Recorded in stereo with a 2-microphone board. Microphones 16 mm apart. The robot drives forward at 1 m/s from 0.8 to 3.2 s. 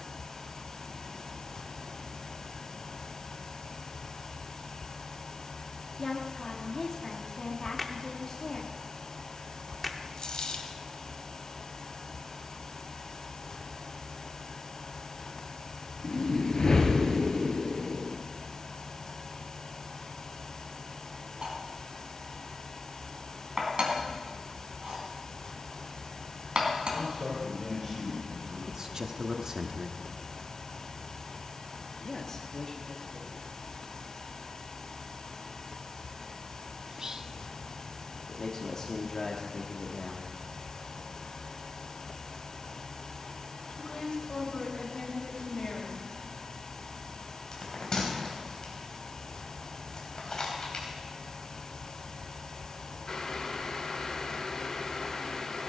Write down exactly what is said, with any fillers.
Young Todd and his friends ran back into their snare. It's just a little sentiment. Yes, we should just do it. It makes my skin dry to think of it now. She glanced forward and handed it to Mary.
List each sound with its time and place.
6.0 s a woman speaking: 30° left (ahead or behind), 1.3 m
7.7 s a crack: 5° left (ahead or behind), 0.9 m
10.2 s a dropped coin: 40° left (ahead or behind), 1.4 m
16.0 s a whoosh: 40° left (ahead or behind), 1.9 m
21.4 s cutlery clinking: 70° right (ahead or behind), 3 m
26.9 s a man speaking: 20° right (ahead or behind), 3.5 m
28.7 s a man speaking: 40° right (ahead or behind), 1.0 m
32.0 s a man speaking: 20° left (ahead or behind), 1.2 m
36.9 s whispering: 40° right (ahead or behind), 0.6 m
38.3 s a man speaking: 30° left (ahead or behind), 1.2 m
43.7 s a woman speaking: 50° left (ahead or behind), 4 m
47.5 s a bell: 40° left (ahead or behind), 3.5 m
53.1 s boiling: 40° left (ahead or behind), 1.5 m